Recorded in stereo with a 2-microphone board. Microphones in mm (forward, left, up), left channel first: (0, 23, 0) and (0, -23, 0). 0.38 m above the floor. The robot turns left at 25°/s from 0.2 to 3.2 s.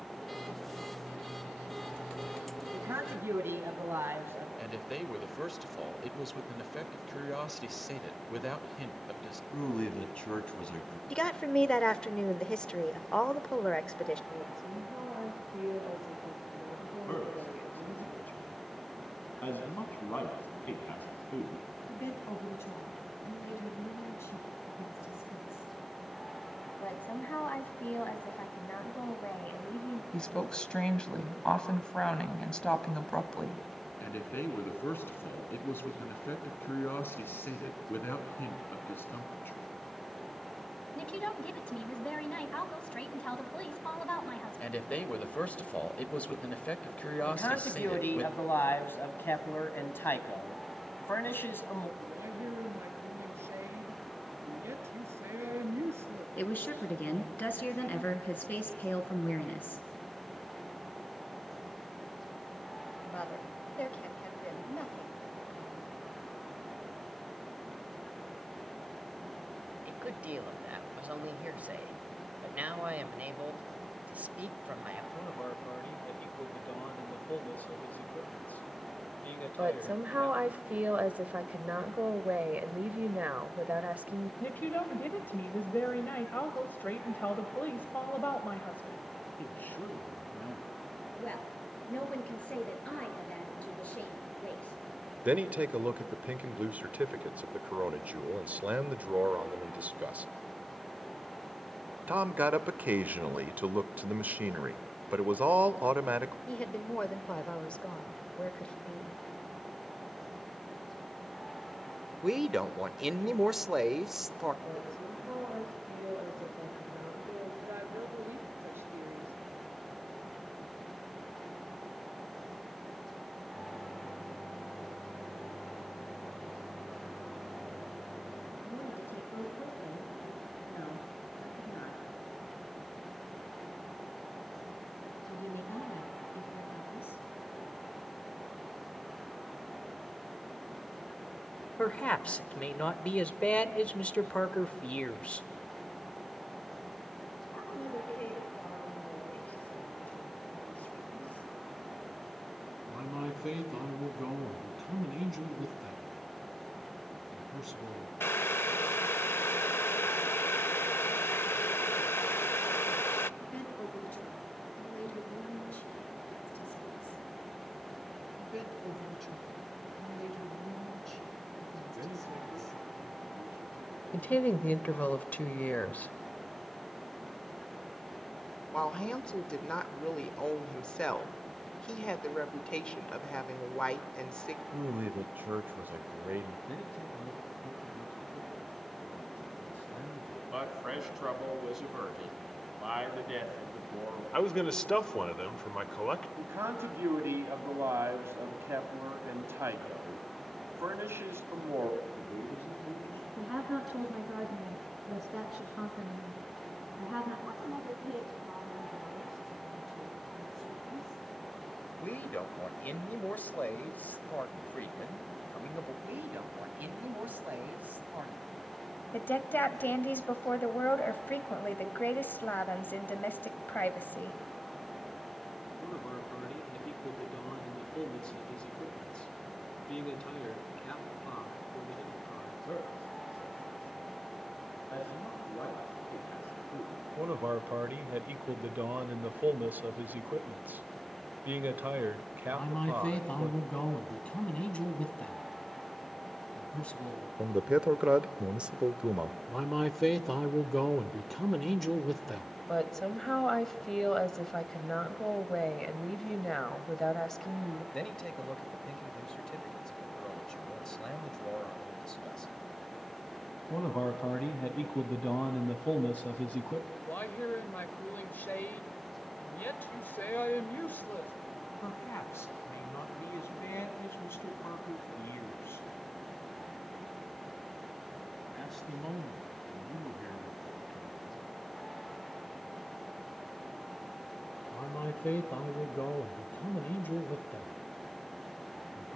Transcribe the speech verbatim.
The contiguity of the lives of... And if they were the first to fall, it was with an effect of curiosity sated, without hint of dis... Truly, the church was a... She got from me that afternoon the history of all the polar expeditions. Has much right to take as food. A bit over the top. But somehow I feel as if I could not go away and leave you. He spoke strangely, often frowning and stopping abruptly. And if they were the first to fall, it was with an effect of curiosity sated, without hint of discomfiture. And if you don't give it to me this very night, I'll go straight and tell the police all about my husband. And if they were the first to fall, it was with an effect of curiosity sated. The contiguity with... of the lives of Kepler and Tycho furnishes a more... It was Shepard again, dustier than ever, his face pale from weariness. Mother, there can have been nothing. A good deal of that was only hearsay, but now I am enabled to speak from my... One of our party had equaled the Dawn in the fullness of his equipments. Being attired... But somehow I feel as if I could not go away and leave you now without asking you... And if you don't give it to me this very night, I'll go straight and tell the police all about my husband. It surely would melt. Well, no one can say that I have added to the shameful waste. Then he'd take a look at the pink and blue certificates of the Corona Jewel and slam the drawer on them in disgust. Tom got up occasionally to look to the machinery, but it was all automatic. He had been more than five hours gone. Where could he be? We don't want any more slaves for... But somehow I feel as if I could not go... But I have no belief in such theories. You wanted to take both quickly, but no, I could not. How do you make that out? In quite obvious? Perhaps it may not be as bad as Mister Parker fears. Our mother hated darling boy, she said when he told her all these dreams. By my faith, I will go and become an angel with them. And Percival... He bent over the child and laid her blooming cheek against his face. He bent over the child and laid her blooming cheek against then his face. Then he take a look at the pink and blue certificate. Containing the interval of two years. While Hansel did not really own himself, he had the reputation of having a wife and six... Truly, the church was a great... Then he'd take a look at the pink and blue certificates of the Corona Jewel and slam the drawer. But fresh trouble was averted by the death of the poor old... I was going to stuff one of them for my collection. The contiguity of the lives of Kepler and Tycho furnishes a moral. The waiters and waiters? I have not told my garden yet, lest that should conquer me. I have not... Our mother hated darling boy, she said when he told her all his dreams. We don't want any more slaves, pardon, freedmen, coming aboard. We don't want any more slaves, pardon. The decked-out dandies before the world are frequently the greatest Slavans in domestic privacy. One of our party had equaled the Dawn in the fullness of his equipments, being attired cap a pie for the enterprise. First, says the man, has much right to take as food. One of our party had equaled the Dawn in the fullness of his equipments, being attired cap a pie. By my faith, I will go and become an angel with them. Percival. From the Petrograd Municipal Duma. By my faith, I will go and become an angel with them. But somehow I feel as if I could not go away and leave you now without asking you. Then he'd take a look at the pink and blue certificates of the Corona Jewel and slam the drawer on them in disgust. One of our party had equaled the Dawn in the fullness of his equipment. Lie here in my cooling shade, and yet you say I am useless. Perhaps it may not be as bad as Mister Parker fears. Ask him only when you were here with Kepler. By my faith, I will go and become an angel with them.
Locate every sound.
2.7 s a man speaking: 60° right (ahead or behind), 3.5 m; by 4.5 s 50° right (ahead or behind), 3.5 m
4.6 s a man speaking: centre (ahead or behind), 1.4 m
9.5 s a man speaking: 20° left (ahead or behind), 3 m
11.1 s a woman speaking: 20° left (ahead or behind), 1.0 m
14.3 s a woman speaking: 5° right (ahead or behind), 8.5 m
17.1 s a man speaking: 40° left (ahead or behind), 3 m
21.9 s a woman speaking: 70° left (ahead or behind), 3.5 m
26.8 s a woman speaking: 40° left (ahead or behind), 2.5 m
30.1 s a woman speaking: 20° left (ahead or behind), 2 m
34.0 s a man speaking: 50° left (ahead or behind), 4 m
41.0 s a woman speaking: 25° left (ahead or behind), 3 m
44.6 s a man speaking: 30° left (ahead or behind), 2 m
47.2 s a man speaking: 50° left (ahead or behind), 2.5 m
52.0 s a woman speaking: 60° right (ahead or behind), 7 m
56.4 s a woman speaking: 45° left (ahead or behind), 4 m
63.0 s a woman speaking: 30° left (ahead or behind), 2.5 m
69.8 s a man speaking: 35° right (ahead or behind), 1.3 m
75.1 s a man speaking: 35° left (ahead or behind), 2 m
79.6 s a woman speaking: 35° right (ahead or behind), 1.1 m
84.4 s a woman speaking: 45° left (ahead or behind), 1.8 m
89.4 s a man speaking: 40° left (ahead or behind), 3.5 m
91.2 s a woman speaking: 30° left (ahead or behind), 5.5 m
95.2 s a man speaking: 35° right (ahead or behind), 1.2 m
102.1 s a man speaking: 40° right (ahead or behind), 0.9 m
106.5 s a woman speaking: 25° left (ahead or behind), 1.3 m
112.2 s a man speaking: 10° right (ahead or behind), 0.9 m
114.6 s a woman speaking: 15° left (ahead or behind), 7.5 m
117.6 s a woman speaking: 55° right (ahead or behind), 6 m
123.5 s a microwave: 70° left (ahead or behind), 7 m
128.6 s a woman speaking: 50° left (ahead or behind), 6 m
135.3 s a woman speaking: 55° left (ahead or behind), 4.5 m
141.8 s a man speaking: 25° left (ahead or behind), 1.4 m
147.5 s a woman speaking: 40° left (ahead or behind), 9.5 m
152.9 s a man speaking: 5° right (ahead or behind), 4 m
158.2 s boiling: 55° left (ahead or behind), 0.5 m
163.4 s a woman speaking: 40° left (ahead or behind), 7 m
168.4 s a woman speaking: 5° left (ahead or behind), 5.5 m
171.9 s a man speaking: 35° right (ahead or behind), 5 m
174.1 s a woman speaking: 35° left (ahead or behind), 1.2 m
178.7 s a woman speaking: 20° left (ahead or behind), 1.4 m
184.7 s a man speaking: 45° right (ahead or behind), 1.2 m
186.7 s a man speaking: 40° left (ahead or behind), 2.5 m
190.5 s a man speaking: 5° right (ahead or behind), 3.5 m
194.3 s a man speaking: 15° left (ahead or behind), 1.5 m
196.4 s a man speaking: 65° right (ahead or behind), 2.5 m
202.0 s a man speaking: 50° left (ahead or behind), 9.5 m
203.4 s a woman speaking: centre (ahead or behind), 4 m
207.4 s a woman speaking: 5° right (ahead or behind), 3.5 m
212.0 s a man speaking: 40° left (ahead or behind), 1.6 m
216.0 s a man speaking: 35° right (ahead or behind), 3 m
219.1 s a woman speaking: 45° left (ahead or behind), 2 m
225.8 s a man speaking: 25° left (ahead or behind), 4 m
232.7 s a man speaking: 55° left (ahead or behind), 5.5 m
237.2 s a man speaking: 45° right (ahead or behind), 1.4 m
242.5 s a man speaking: 25° left (ahead or behind), 2.5 m
247.4 s a man speaking: 25° right (ahead or behind), 0.9 m
249.5 s a man speaking: 5° left (ahead or behind), 1.0 m
252.7 s a woman speaking: 10° left (ahead or behind), 1.6 m
257.9 s a man speaking: 15° left (ahead or behind), 1.7 m
263.7 s a man speaking: 35° left (ahead or behind), 2.0 m
266.9 s a woman speaking: 40° left (ahead or behind), 1.4 m
271.8 s a man speaking: 60° left (ahead or behind), 3.5 m
278.5 s a man speaking: 5° left (ahead or behind), 2 m
284.7 s a man speaking: 45° left (ahead or behind), 1.5 m